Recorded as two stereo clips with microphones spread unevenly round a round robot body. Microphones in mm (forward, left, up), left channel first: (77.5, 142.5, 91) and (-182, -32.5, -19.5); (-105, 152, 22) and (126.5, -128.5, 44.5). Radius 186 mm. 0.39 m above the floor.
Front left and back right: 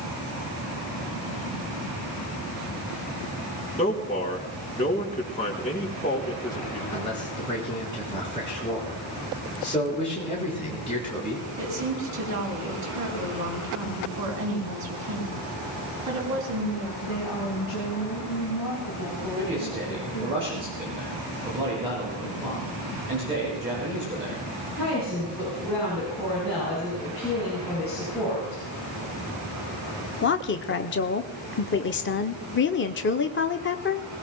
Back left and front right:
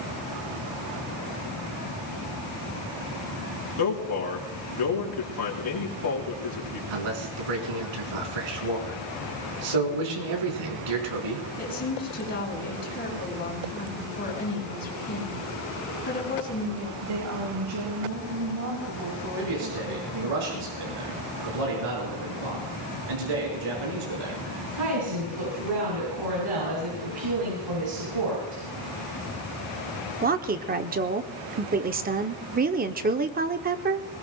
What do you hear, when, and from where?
3.8 s a man speaking: 105° left, 4.5 m
6.9 s a man speaking: 45° right, 4 m
11.6 s a woman speaking: 165° right, 6 m
17.0 s a woman speaking: 25° right, 8 m
19.4 s a man speaking: 75° right, 5.5 m
24.8 s a woman speaking: 55° right, 6.5 m
30.2 s a woman speaking: 20° right, 0.8 m